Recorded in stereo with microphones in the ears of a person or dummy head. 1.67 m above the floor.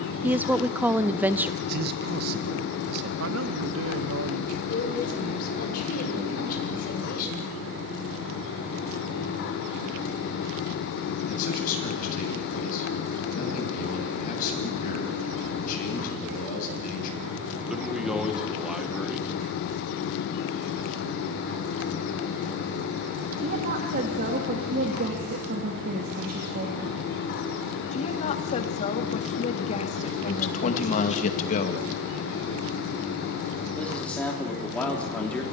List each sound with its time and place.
0.2 s a woman speaking: 10° right (ahead or behind), 0.6 m
1.6 s a man speaking: 50° right (ahead or behind), 1.8 m
3.2 s a man speaking: 70° right (ahead or behind), 1.3 m
4.7 s a woman speaking: 55° left (ahead or behind), 7 m
11.3 s a man speaking: 55° left (ahead or behind), 8.5 m
17.7 s a man speaking: 10° right (ahead or behind), 1.9 m
23.4 s a woman speaking: 55° right (ahead or behind), 2.5 m
27.9 s a woman speaking: 30° left (ahead or behind), 2.5 m
30.2 s a man speaking: 50° left (ahead or behind), 2 m
33.8 s a man speaking: 15° left (ahead or behind), 3 m